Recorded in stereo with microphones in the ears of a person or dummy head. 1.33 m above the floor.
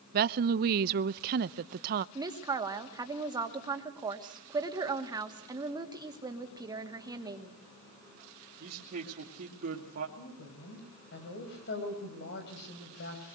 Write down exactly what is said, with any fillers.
Beth and Louise were with Kenneth at the top. Miss Carlyle, having resolved upon her course, quitted her own house and removed to East Lynne with Peter and her handmaiden. These cakes will keep good fun. The moody, an old fellow who lodges in the back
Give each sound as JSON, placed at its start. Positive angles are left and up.
{"t": 0.1, "sound": "a woman speaking", "side_deg": -50, "distance_m": 0.7}
{"t": 2.1, "sound": "a woman speaking", "side_deg": -20, "distance_m": 2.0}
{"t": 8.6, "sound": "a man speaking", "side_deg": -55, "distance_m": 2.5}
{"t": 10.2, "sound": "a woman speaking", "side_deg": 60, "distance_m": 6.0}